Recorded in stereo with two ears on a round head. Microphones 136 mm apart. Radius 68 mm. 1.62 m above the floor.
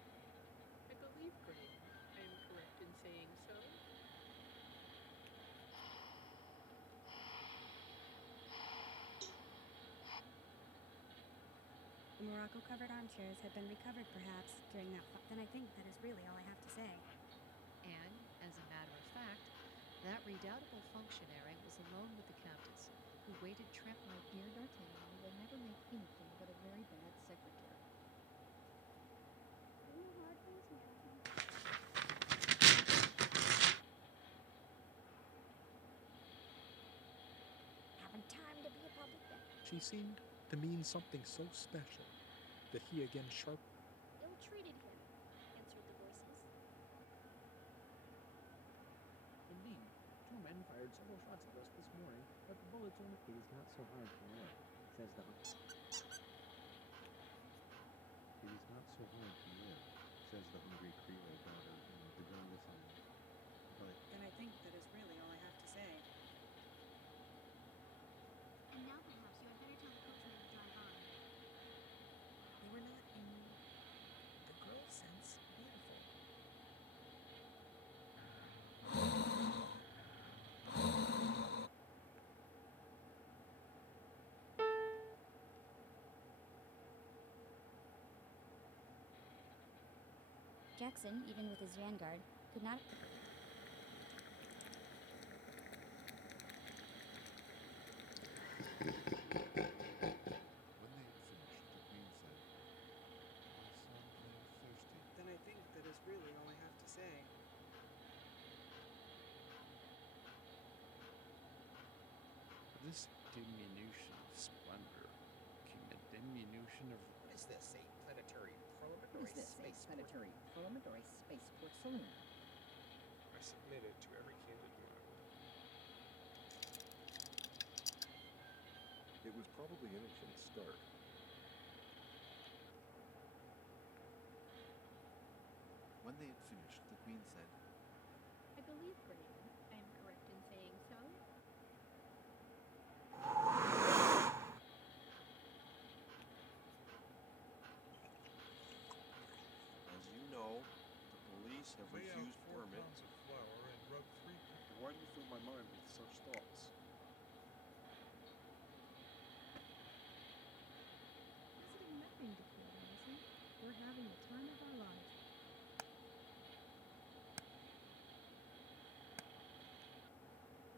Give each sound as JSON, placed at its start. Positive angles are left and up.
{"t": 0.9, "sound": "a woman speaking", "side_deg": 80}
{"t": 5.7, "sound": "breathing", "side_deg": 35}
{"t": 9.2, "sound": "a cowbell", "side_deg": -40}
{"t": 12.2, "sound": "a woman speaking", "side_deg": -55}
{"t": 15.3, "sound": "a woman speaking", "side_deg": 75}
{"t": 17.8, "sound": "a woman speaking", "side_deg": -65}
{"t": 24.1, "sound": "a woman speaking", "side_deg": 5}
{"t": 29.9, "sound": "a woman speaking", "side_deg": 55}
{"t": 31.2, "sound": "tearing paper", "side_deg": -80}
{"t": 38.0, "sound": "a woman speaking", "side_deg": -5}
{"t": 39.6, "sound": "a man speaking", "side_deg": 60}
{"t": 44.2, "sound": "a woman speaking", "side_deg": -85}
{"t": 49.5, "sound": "a man speaking", "side_deg": 40}
{"t": 53.3, "sound": "a man speaking", "side_deg": 15}
{"t": 55.4, "sound": "a squeak", "side_deg": -25}
{"t": 58.4, "sound": "a man speaking", "side_deg": 75}
{"t": 64.1, "sound": "a woman speaking", "side_deg": -75}
{"t": 68.7, "sound": "a woman speaking", "side_deg": 85}
{"t": 72.6, "sound": "a woman speaking", "side_deg": 75}
{"t": 78.2, "sound": "breathing", "side_deg": 70}
{"t": 84.6, "sound": "a piano", "side_deg": -10}
{"t": 90.8, "sound": "a woman speaking", "side_deg": -30}
{"t": 92.9, "sound": "boiling", "side_deg": 80}
{"t": 98.2, "sound": "laughter", "side_deg": 60}
{"t": 100.8, "sound": "a man speaking", "side_deg": -65}
{"t": 105.2, "sound": "a woman speaking", "side_deg": 60}
{"t": 112.7, "sound": "a man speaking", "side_deg": -60}
{"t": 117.2, "sound": "a man speaking", "side_deg": -75}
{"t": 119.1, "sound": "a man speaking", "side_deg": -60}
{"t": 123.3, "sound": "a man speaking", "side_deg": -80}
{"t": 126.3, "sound": "a crack", "side_deg": 25}
{"t": 129.2, "sound": "a man speaking", "side_deg": -15}
{"t": 136.0, "sound": "a man speaking", "side_deg": 0}
{"t": 138.6, "sound": "a woman speaking", "side_deg": 10}
{"t": 143.1, "sound": "a whoosh", "side_deg": -15}
{"t": 147.9, "sound": "chewing", "side_deg": 15}
{"t": 149.9, "sound": "a man speaking", "side_deg": 0}
{"t": 151.9, "sound": "a man speaking", "side_deg": 75}
{"t": 154.7, "sound": "a man speaking", "side_deg": 5}
{"t": 156.3, "sound": "a finger snap", "side_deg": 85}
{"t": 159.6, "sound": "a drawer", "side_deg": -55}
{"t": 161.6, "sound": "a woman speaking", "side_deg": -85}
{"t": 165.8, "sound": "hammering", "side_deg": -15}